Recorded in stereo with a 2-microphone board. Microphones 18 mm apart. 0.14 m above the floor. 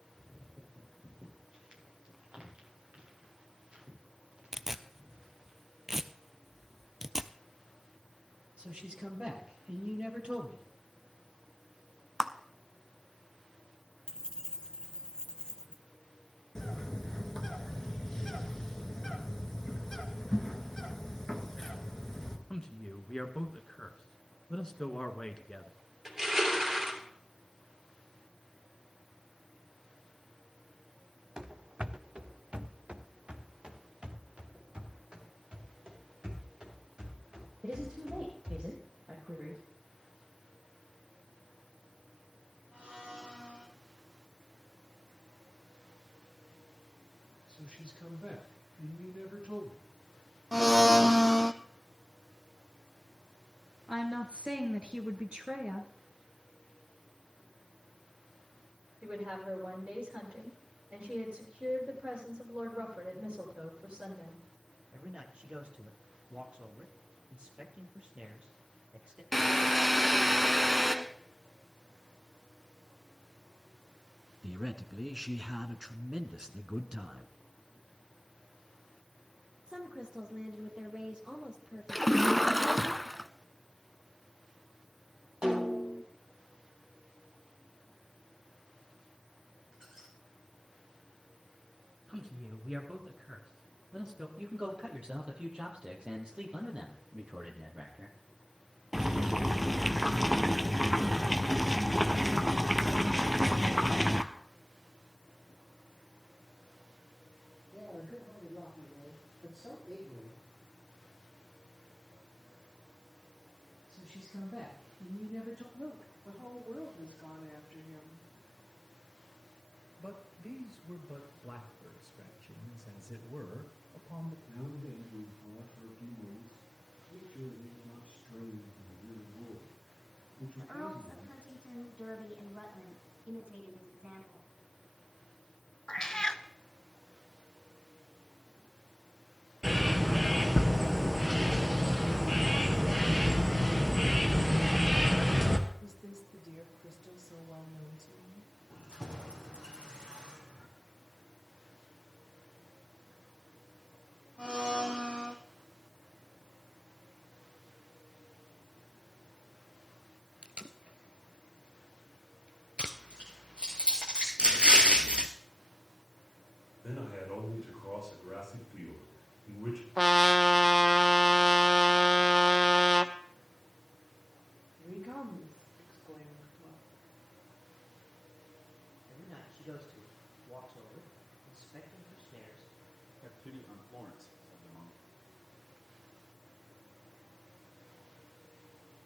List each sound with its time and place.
0.1 s footsteps: 45° right (ahead or behind), 6.5 m; by 5.5 s 80° right, 7 m
4.5 s tearing paper: 15° right (ahead or behind), 0.6 m
8.6 s a man speaking: 65° right (ahead or behind), 3.5 m
12.2 s a clap: 5° right (ahead or behind), 0.8 m
14.1 s keys jangling: 40° left (ahead or behind), 1.3 m
16.6 s a bird: 30° left (ahead or behind), 1.9 m
22.5 s a man speaking: 35° left (ahead or behind), 1.4 m
26.1 s crushing: 30° right (ahead or behind), 3 m
31.4 s running footsteps: 50° right (ahead or behind), 0.7 m
37.6 s a woman speaking: 75° right (ahead or behind), 5 m
42.7 s a blender: 75° right (ahead or behind), 6 m
47.5 s a man speaking: 55° right (ahead or behind), 7 m
50.5 s a blender: centre (ahead or behind), 0.9 m
53.9 s a woman speaking: 55° right (ahead or behind), 2 m
59.0 s a woman speaking: 75° right (ahead or behind), 7 m
64.9 s a man speaking: 70° right (ahead or behind), 3 m
69.3 s a drill: 5° right (ahead or behind), 1.5 m
74.4 s a man speaking: 30° right (ahead or behind), 1.2 m
79.7 s a woman speaking: 45° right (ahead or behind), 3 m
81.9 s a splash: centre (ahead or behind), 0.7 m
85.4 s a snare drum: 45° right (ahead or behind), 5 m
89.7 s a squeak: 25° right (ahead or behind), 3.5 m
92.1 s a man speaking: 35° right (ahead or behind), 2.0 m
94.4 s a man speaking: 45° right (ahead or behind), 4 m
98.9 s boiling: 15° right (ahead or behind), 0.9 m
107.7 s a man speaking: 5° left (ahead or behind), 8.5 m
113.9 s a man speaking: 40° right (ahead or behind), 7 m
115.7 s a woman speaking: 80° right, 7 m
120.0 s a man speaking: 20° right (ahead or behind), 3 m
124.5 s a man speaking: 80° right, 9 m
130.6 s a woman speaking: 80° right, 8 m
135.9 s a cat meowing: 35° left (ahead or behind), 0.8 m
139.6 s a bird: 25° left (ahead or behind), 1.4 m
145.8 s a woman speaking: 35° right (ahead or behind), 3 m
148.7 s keys jangling: 75° right (ahead or behind), 3.5 m
154.4 s a blender: 65° right (ahead or behind), 2.5 m
160.4 s tape being pulled: 55° right (ahead or behind), 0.9 m
162.8 s chewing: 75° right (ahead or behind), 8.5 m
164.4 s an explosion: 65° right (ahead or behind), 1.1 m
166.8 s a man speaking: 10° left (ahead or behind), 8.5 m
170.0 s a trumpet: 5° left (ahead or behind), 0.8 m
174.8 s a woman speaking: 75° right (ahead or behind), 9 m
179.1 s a man speaking: 50° right (ahead or behind), 4 m
183.2 s a man speaking: 15° right (ahead or behind), 4.5 m